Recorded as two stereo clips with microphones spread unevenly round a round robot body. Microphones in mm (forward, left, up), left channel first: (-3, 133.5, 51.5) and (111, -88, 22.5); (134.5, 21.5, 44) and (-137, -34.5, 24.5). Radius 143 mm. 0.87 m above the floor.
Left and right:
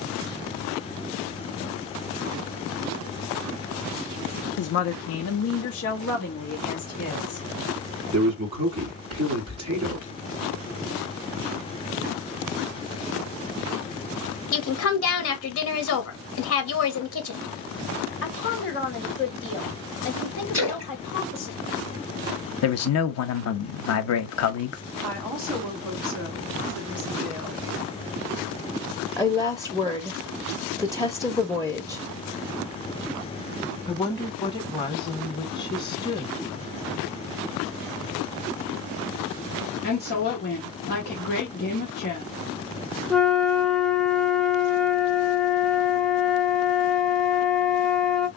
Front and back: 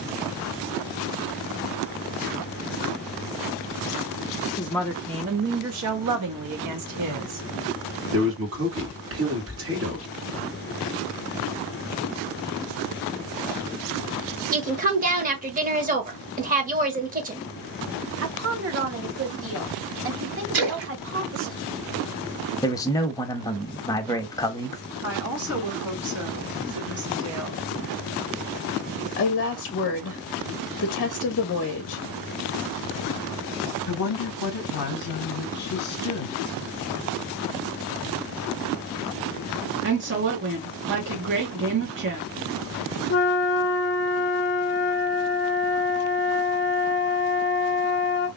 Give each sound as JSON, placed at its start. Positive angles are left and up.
{"t": 4.6, "sound": "a woman speaking", "azimuth_deg": 85, "distance_m": 0.6}
{"t": 8.1, "sound": "a man speaking", "azimuth_deg": -130, "distance_m": 2.0}
{"t": 14.5, "sound": "a woman speaking", "azimuth_deg": 140, "distance_m": 1.3}
{"t": 18.2, "sound": "a woman speaking", "azimuth_deg": 160, "distance_m": 1.3}
{"t": 20.5, "sound": "a splash", "azimuth_deg": -145, "distance_m": 2.0}
{"t": 22.6, "sound": "a man speaking", "azimuth_deg": 90, "distance_m": 0.8}
{"t": 25.0, "sound": "a woman speaking", "azimuth_deg": -135, "distance_m": 2.0}
{"t": 29.2, "sound": "a woman speaking", "azimuth_deg": 35, "distance_m": 0.7}
{"t": 33.9, "sound": "a woman speaking", "azimuth_deg": 40, "distance_m": 0.8}
{"t": 39.8, "sound": "a woman speaking", "azimuth_deg": 165, "distance_m": 1.1}
{"t": 43.1, "sound": "a flute", "azimuth_deg": 35, "distance_m": 0.6}